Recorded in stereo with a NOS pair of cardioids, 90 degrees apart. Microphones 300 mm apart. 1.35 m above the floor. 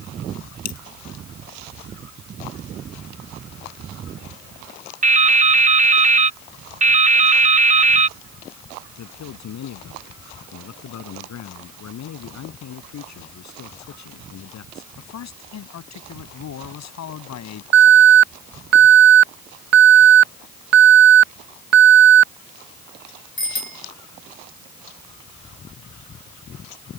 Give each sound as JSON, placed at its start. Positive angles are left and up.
{"t": 0.7, "sound": "a dropped coin", "azimuth_deg": 60}
{"t": 5.0, "sound": "dripping", "azimuth_deg": -25}
{"t": 9.0, "sound": "a man speaking", "azimuth_deg": 65}
{"t": 15.0, "sound": "a man speaking", "azimuth_deg": 60}
{"t": 17.7, "sound": "an alarm", "azimuth_deg": -60}
{"t": 23.4, "sound": "a bicycle bell", "azimuth_deg": 40}